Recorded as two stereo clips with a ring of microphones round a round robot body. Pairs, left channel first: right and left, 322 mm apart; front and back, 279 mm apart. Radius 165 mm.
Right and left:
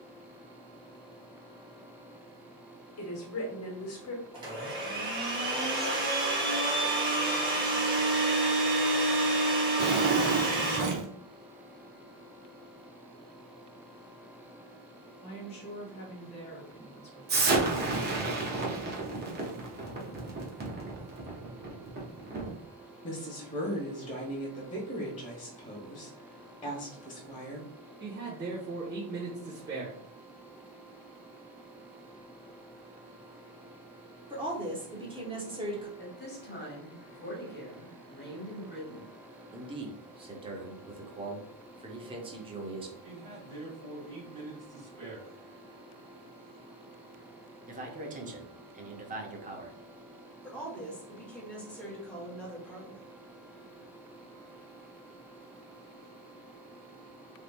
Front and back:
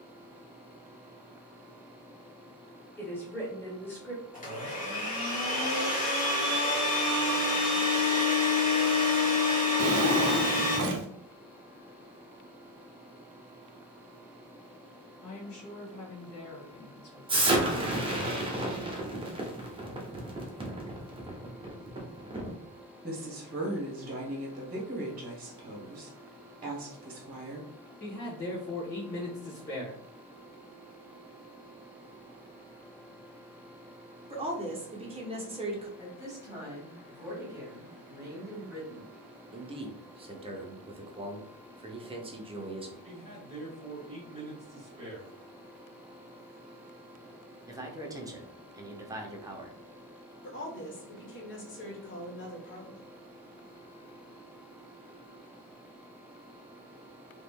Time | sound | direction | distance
3.0 | a woman speaking | 80° right | 1.3 m
4.3 | a blender | 25° left | 1.6 m
9.8 | a drawer | 140° left | 0.9 m
15.2 | a woman speaking | 25° right | 1.6 m
17.3 | an explosion | 120° left | 1.1 m
23.0 | a woman speaking | 155° right | 1.0 m
28.0 | a man speaking | 45° left | 1.4 m
34.3 | a woman speaking | 140° left | 1.1 m
36.0 | a woman speaking | 110° right | 1.4 m
39.5 | a man speaking | 140° left | 0.8 m
43.0 | a man speaking | 110° left | 1.9 m
47.7 | a man speaking | 115° left | 0.8 m
50.4 | a woman speaking | 5° right | 1.2 m